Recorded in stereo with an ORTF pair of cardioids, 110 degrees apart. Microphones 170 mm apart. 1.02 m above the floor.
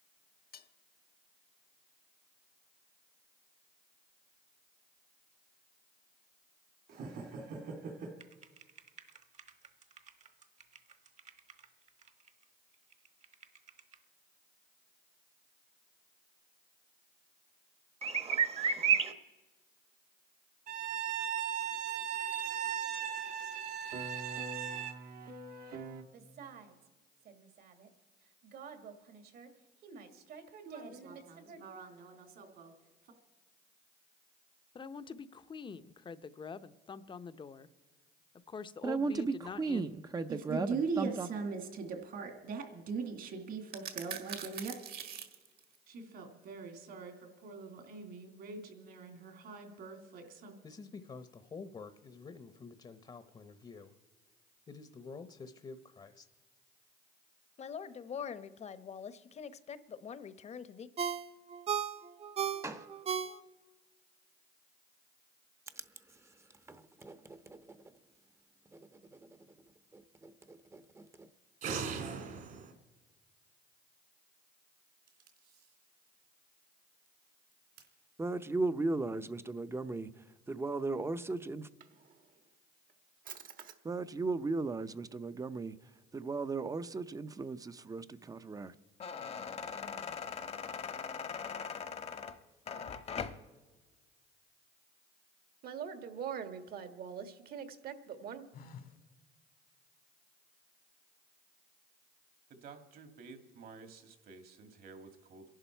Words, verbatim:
Besides, said Miss Abbott, God will punish her. He might strike her dead in the midst of her... But I want to be queen, cried the grub and thumped on the door. Of course, the but old I want to be queen, cried the grub and thumped on... If the duty of some is to depart, that duty should be fulfilled like any other. She felt very sorry for poor little Amy, raging there in her high berth like some... This is because the whole work is written from the Gentile point of view. It is the world's history of Christ. My Lord de Warenne, replied Wallace, you can expect but one return to thee. But you will realize, Mister Montgomery, that while there are such inf- But you will realize, Mister Montgomery, that while there are such influences for us to counteract. My Lord de Warenne, replied Wallace, you can expect but one... The doctor bathed Marius's face and hair with cold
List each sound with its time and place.
0.5 s cutlery clinking: 60° left, 1.1 m
6.9 s laughter: 70° right, 3 m
8.2 s typing on a keyboard: 45° right, 1.3 m
18.0 s a bird: 35° right, 1.1 m
20.7 s a violin: 65° right, 2.5 m
23.9 s a piano: 70° right, 1.4 m
26.1 s a woman speaking: 70° right, 2.5 m
30.6 s a woman speaking: 70° right, 3 m
34.8 s a woman speaking: 30° left, 0.7 m
38.8 s a woman speaking: 25° right, 0.6 m
40.3 s a woman speaking: 60° right, 2.5 m
43.7 s a crack: 65° right, 1.8 m
45.9 s a woman speaking: 70° right, 3 m
50.6 s a man speaking: 30° left, 0.9 m
57.6 s a woman speaking: 40° left, 1.0 m
61.0 s a ringtone: 35° right, 0.7 m
62.6 s a gunshot: 20° right, 1.0 m
65.7 s writing: 15° right, 0.8 m
71.6 s an explosion: 55° right, 1.9 m
75.1 s tape being pulled: 70° right, 3 m
78.2 s a man speaking: 15° right, 0.7 m
81.8 s a drawer: 55° right, 1.3 m
83.8 s a man speaking: 20° right, 0.6 m
89.0 s a squeak: 40° left, 1.0 m
95.6 s a woman speaking: 60° right, 1.6 m
98.5 s a phone buzzing: 65° left, 1.6 m
102.5 s a man speaking: 65° right, 2 m